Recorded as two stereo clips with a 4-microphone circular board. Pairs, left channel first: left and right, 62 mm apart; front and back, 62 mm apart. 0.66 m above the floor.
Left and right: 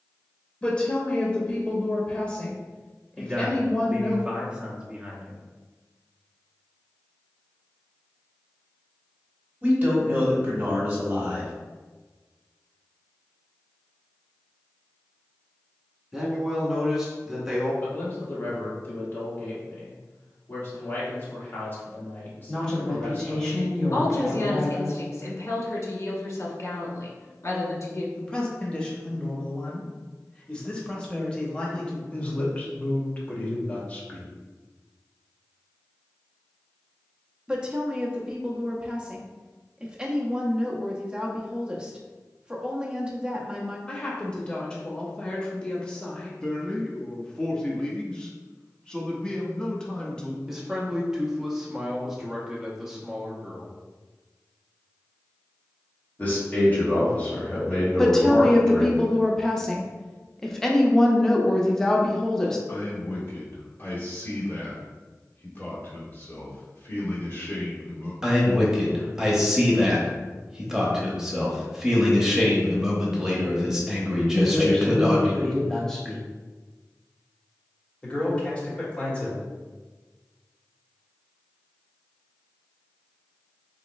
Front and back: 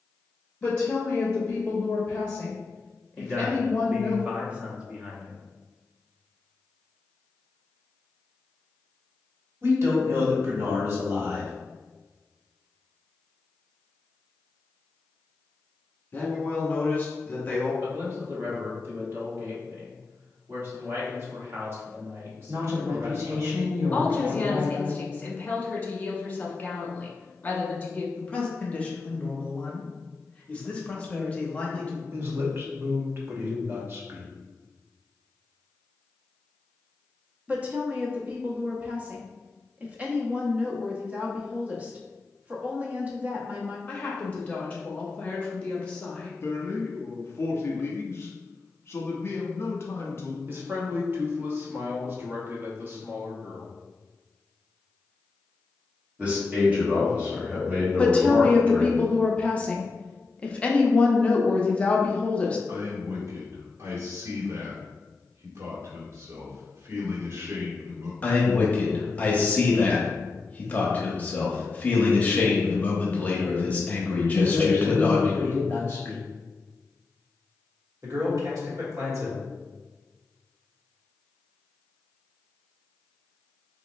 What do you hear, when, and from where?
0.6 s a woman speaking: 40° left, 0.8 m
3.2 s a man speaking: 140° right, 0.8 m
9.6 s a man speaking: 145° right, 1.5 m
16.1 s a man speaking: 15° right, 1.2 m
17.8 s a man speaking: 135° left, 1.4 m
22.5 s a woman speaking: 170° left, 1.6 m
23.9 s a woman speaking: 60° left, 1.1 m
28.1 s a man speaking: 35° left, 0.8 m
32.1 s a man speaking: 145° left, 0.8 m
37.5 s a woman speaking: 145° right, 0.6 m
43.9 s a woman speaking: 35° left, 0.7 m
46.4 s a man speaking: 15° left, 0.8 m
50.5 s a man speaking: 165° right, 0.8 m
56.2 s a man speaking: 135° left, 1.4 m
58.0 s a woman speaking: 20° left, 0.5 m
62.7 s a man speaking: 140° left, 1.6 m
68.2 s a man speaking: 20° right, 0.8 m
74.3 s a man speaking: 15° left, 0.9 m
78.0 s a man speaking: 155° left, 1.4 m